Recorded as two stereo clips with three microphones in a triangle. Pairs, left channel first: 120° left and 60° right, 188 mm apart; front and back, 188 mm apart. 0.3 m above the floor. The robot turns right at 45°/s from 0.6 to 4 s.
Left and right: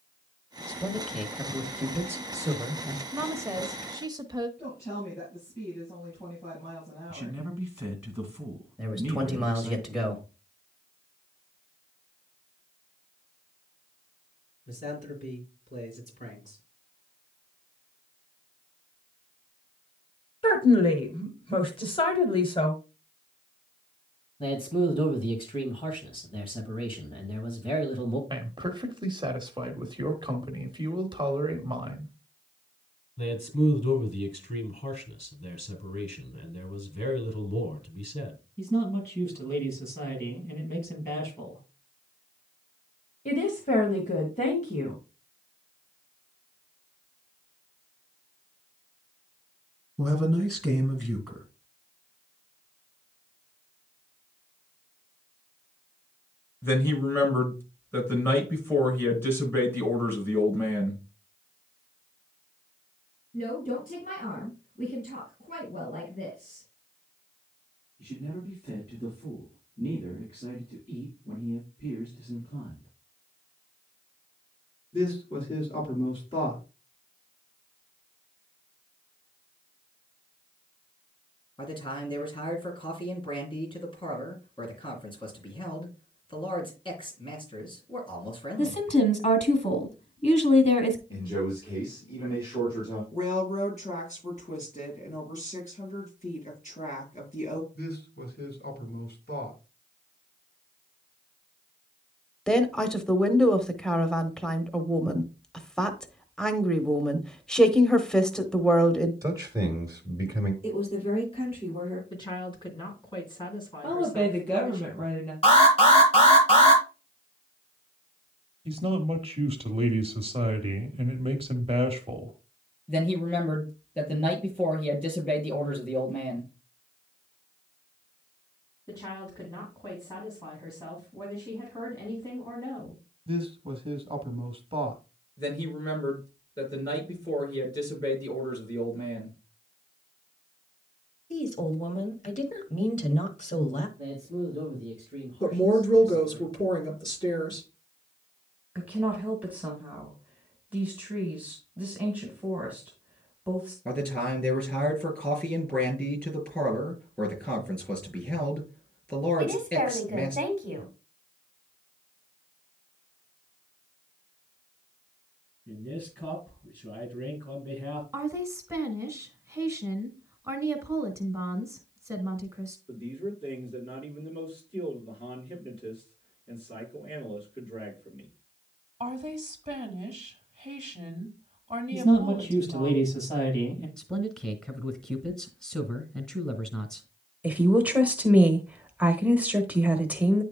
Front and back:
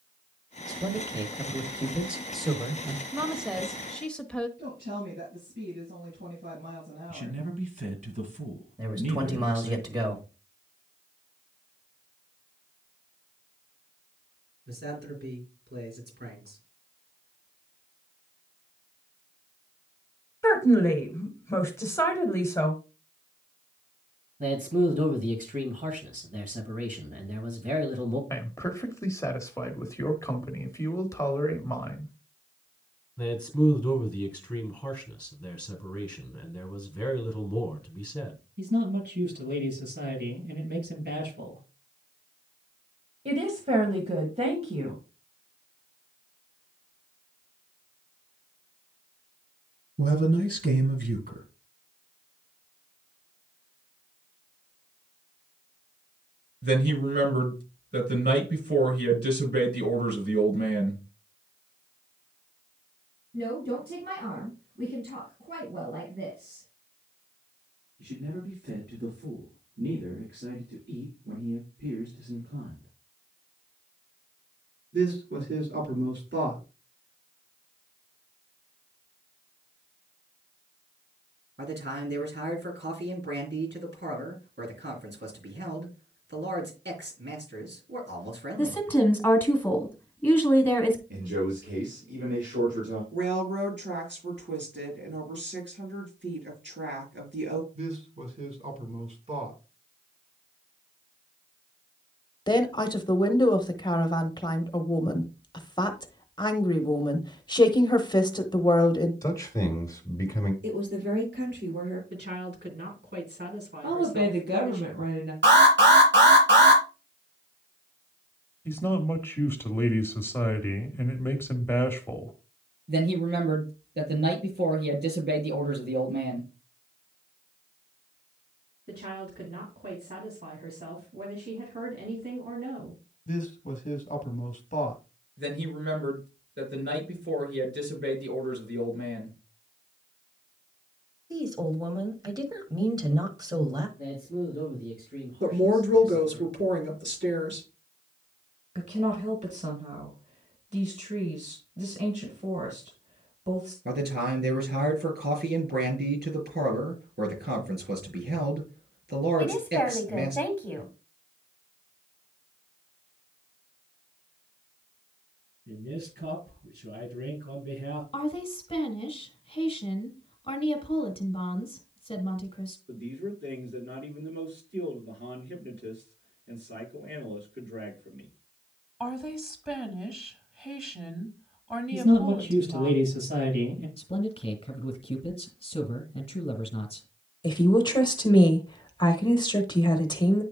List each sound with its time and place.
0.7 s a man speaking: 170° right, 0.9 m; by 3.0 s 65° right, 0.9 m
3.1 s a woman speaking: 115° right, 0.9 m; by 4.5 s 75° right, 0.9 m
4.6 s a woman speaking: 165° right, 6 m
7.1 s a man speaking: 145° right, 2.5 m
8.8 s a man speaking: 145° right, 1.5 m
14.7 s a man speaking: 160° left, 3.5 m
20.4 s a woman speaking: 70° left, 1.2 m
24.4 s a man speaking: 165° left, 1.9 m
28.3 s a man speaking: 50° right, 1.2 m
33.2 s a man speaking: 80° left, 2.5 m
38.6 s a man speaking: 165° right, 6 m
43.2 s a woman speaking: 145° left, 1.5 m
50.0 s a man speaking: 150° right, 3 m
56.6 s a man speaking: 165° right, 3.5 m
63.3 s a woman speaking: 160° left, 4 m
68.0 s a man speaking: 175° left, 4.5 m
74.9 s a man speaking: straight behind, 5 m
81.6 s a man speaking: straight behind, 3 m
88.6 s a woman speaking: 75° left, 2.0 m
91.1 s a man speaking: 175° right, 5 m
93.1 s a woman speaking: 170° left, 6 m
97.8 s a man speaking: 135° left, 2.5 m
102.5 s a woman speaking: 35° left, 0.9 m
109.2 s a man speaking: 30° right, 1.2 m
110.6 s a woman speaking: straight behind, 5.5 m
112.1 s a woman speaking: straight behind, 3 m
113.8 s a woman speaking: 160° right, 6 m
115.4 s an alarm: straight behind, 3 m
118.7 s a man speaking: 65° right, 1.1 m
122.9 s a man speaking: 160° right, 5.5 m
128.9 s a woman speaking: 170° right, 2.5 m
133.3 s a man speaking: 15° right, 1.2 m
135.4 s a man speaking: 170° right, 4.5 m
141.3 s a woman speaking: 125° left, 1.5 m
144.0 s a man speaking: 160° left, 3.5 m
145.4 s a woman speaking: 175° right, 3.5 m
148.8 s a woman speaking: 140° right, 1.7 m
153.8 s a man speaking: 160° right, 5 m
159.4 s a woman speaking: 75° right, 1.5 m
165.7 s a man speaking: 160° right, 4 m
168.1 s a woman speaking: straight ahead, 1.5 m
172.9 s a man speaking: straight behind, 5.5 m
179.0 s a woman speaking: 95° right, 1.6 m
181.9 s a man speaking: 170° right, 6 m
184.0 s a man speaking: 35° left, 1.3 m
187.4 s a woman speaking: 10° left, 1.1 m